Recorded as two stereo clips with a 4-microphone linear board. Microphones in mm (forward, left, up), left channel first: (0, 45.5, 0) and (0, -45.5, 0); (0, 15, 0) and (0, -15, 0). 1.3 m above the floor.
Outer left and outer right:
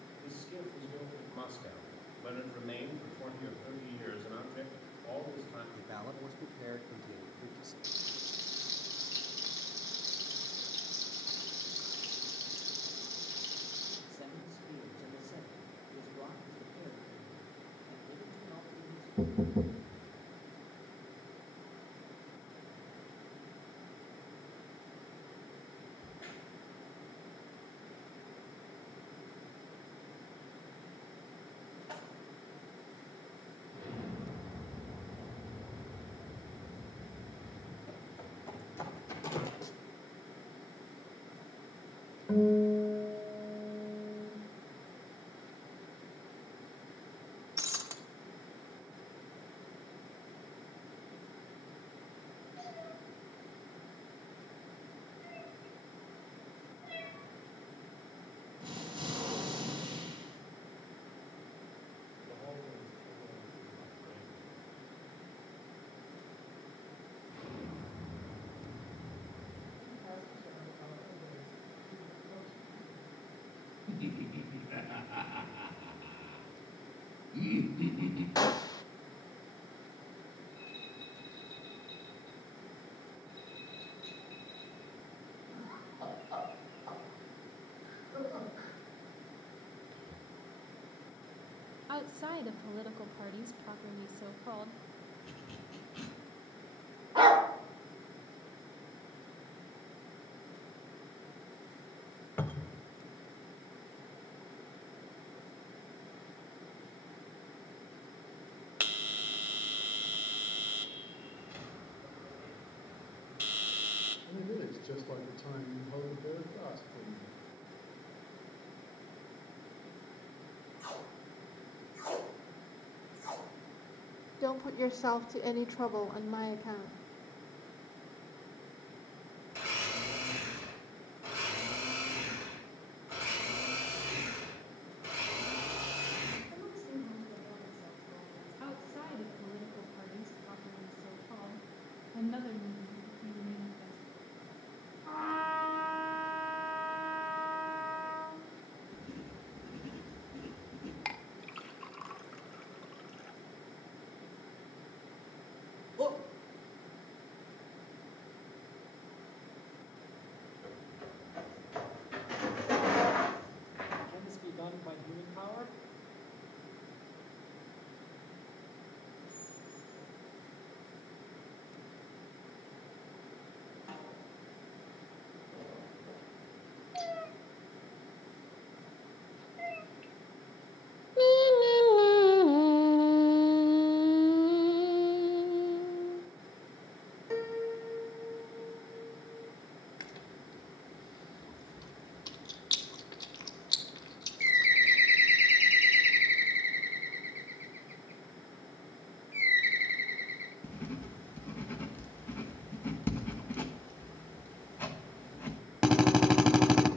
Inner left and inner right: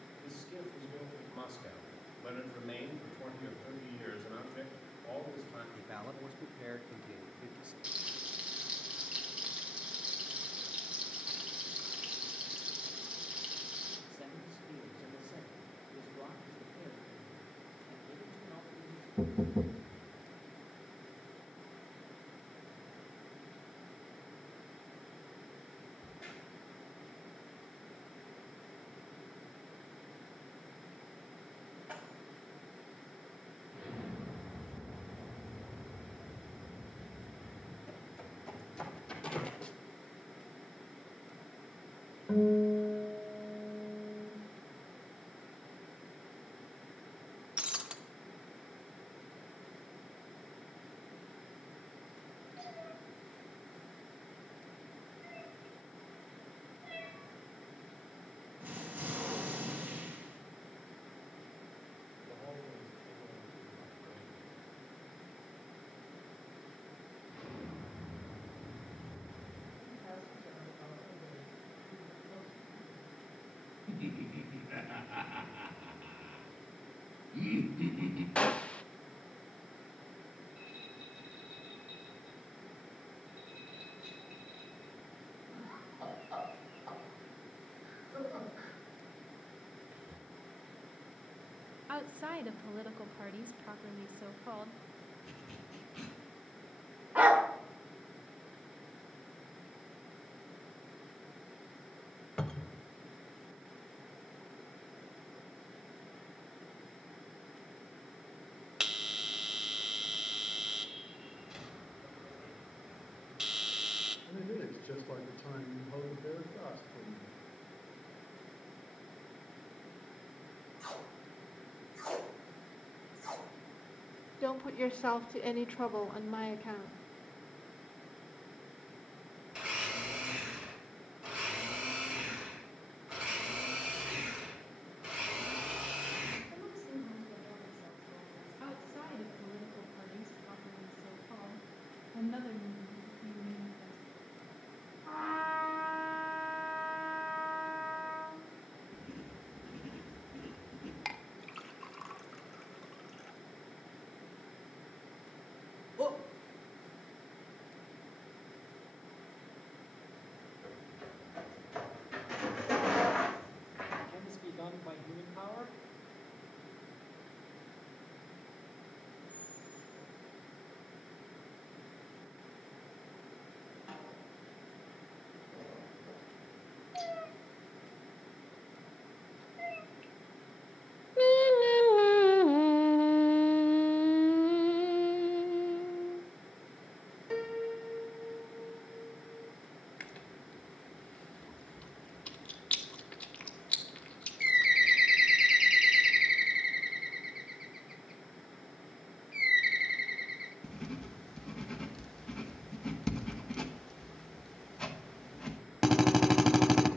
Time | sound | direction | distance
0.2 | a man speaking | 10° left (ahead or behind) | 5.5 m
5.7 | a man speaking | 45° right (ahead or behind) | 0.8 m
7.8 | frying | 35° right (ahead or behind) | 2.5 m
14.1 | a man speaking | 35° right (ahead or behind) | 3 m
19.2 | knocking | 65° right (ahead or behind) | 0.7 m
26.0 | a crack | 20° left (ahead or behind) | 4.5 m
31.9 | keys jangling | 55° right (ahead or behind) | 3.5 m
33.7 | an explosion | 45° right (ahead or behind) | 7 m
37.9 | footsteps | 20° left (ahead or behind) | 3.5 m
39.6 | a snare drum | 35° left (ahead or behind) | 1.0 m
42.3 | a guitar | 5° left (ahead or behind) | 2.5 m
47.6 | breaking glass | 30° right (ahead or behind) | 1.1 m
52.5 | a cat meowing | 15° right (ahead or behind) | 9 m
58.6 | an explosion | 55° right (ahead or behind) | 2.5 m
62.2 | a man speaking | 5° right (ahead or behind) | 6.5 m
67.3 | an explosion | 10° left (ahead or behind) | 3.5 m
69.8 | a woman speaking | 50° right (ahead or behind) | 6 m
73.9 | laughter | 50° right (ahead or behind) | 3 m
78.3 | a gunshot | 40° left (ahead or behind) | 0.5 m
80.5 | a rattle | 40° right (ahead or behind) | 8 m
85.5 | laughter | 40° right (ahead or behind) | 7.5 m
89.9 | whispering | 65° right (ahead or behind) | 0.5 m
91.9 | a woman speaking | 50° right (ahead or behind) | 0.8 m
95.2 | a zipper | 5° left (ahead or behind) | 3 m
97.2 | a dog barking | 55° right (ahead or behind) | 2 m
102.4 | a cupboard door | 20° left (ahead or behind) | 0.6 m
108.8 | a bell | 20° right (ahead or behind) | 0.9 m
114.3 | a man speaking | 60° left (ahead or behind) | 1.6 m
120.8 | tape being pulled | 20° left (ahead or behind) | 2.5 m
124.4 | a woman speaking | 40° left (ahead or behind) | 0.5 m
129.5 | a blender | 25° right (ahead or behind) | 5.5 m
136.5 | a woman speaking | centre (ahead or behind) | 4.5 m
138.6 | a woman speaking | 5° left (ahead or behind) | 1.5 m
145.1 | a trumpet | centre (ahead or behind) | 7 m
148.9 | writing | 30° right (ahead or behind) | 9.5 m
151.1 | a clink | 10° left (ahead or behind) | 0.9 m
156.0 | a shout | 60° right (ahead or behind) | 1.6 m
160.6 | footsteps | 10° right (ahead or behind) | 9.5 m
164.1 | a man speaking | 30° left (ahead or behind) | 2.5 m
169.3 | a squeak | 60° left (ahead or behind) | 4 m
173.9 | a snare drum | 30° right (ahead or behind) | 5.5 m
175.5 | a splash | 15° right (ahead or behind) | 9 m
176.9 | a cat meowing | 5° right (ahead or behind) | 0.6 m
181.2 | singing | 55° left (ahead or behind) | 0.5 m
187.3 | a piano | 30° right (ahead or behind) | 0.8 m
190.0 | chewing | 45° left (ahead or behind) | 1.3 m
194.4 | a bird | 25° right (ahead or behind) | 0.9 m
200.6 | writing | 20° left (ahead or behind) | 1.3 m
205.8 | a drill | 10° right (ahead or behind) | 1.0 m